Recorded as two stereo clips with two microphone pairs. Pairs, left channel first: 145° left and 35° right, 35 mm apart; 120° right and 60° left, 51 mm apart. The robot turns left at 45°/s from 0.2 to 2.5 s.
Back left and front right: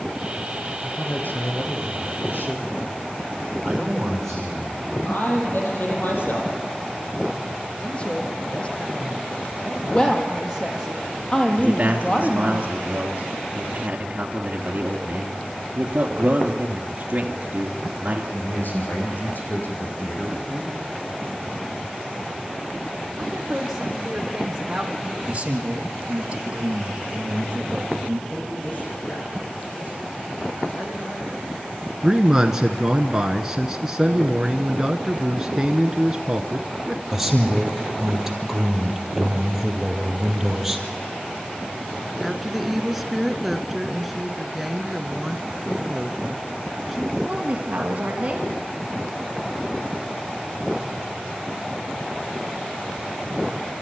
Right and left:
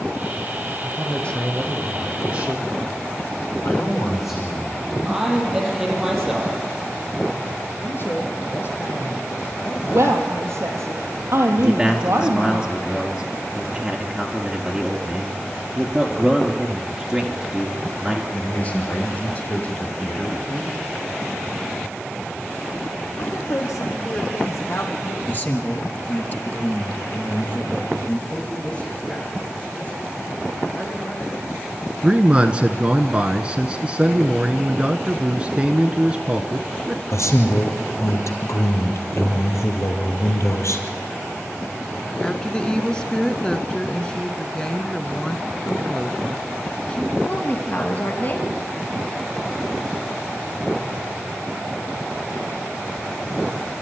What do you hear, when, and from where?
0.8 s a man speaking: 165° right, 4 m; by 3.0 s 120° left, 4 m
3.6 s a man speaking: 135° right, 7.5 m
5.0 s a man speaking: 140° left, 4.5 m
7.8 s a man speaking: 160° right, 4 m
9.9 s a woman speaking: 85° left, 3.5 m
11.6 s a man speaking: 20° right, 1.7 m
18.3 s a man speaking: straight behind, 5.5 m
23.2 s a woman speaking: 110° right, 4 m
25.3 s a man speaking: 75° right, 2.5 m
28.3 s a man speaking: 175° left, 7.5 m
32.0 s a man speaking: 25° left, 1.1 m
37.1 s a man speaking: 115° right, 2.5 m
42.2 s a woman speaking: 110° right, 1.1 m
47.2 s a woman speaking: 75° right, 2.5 m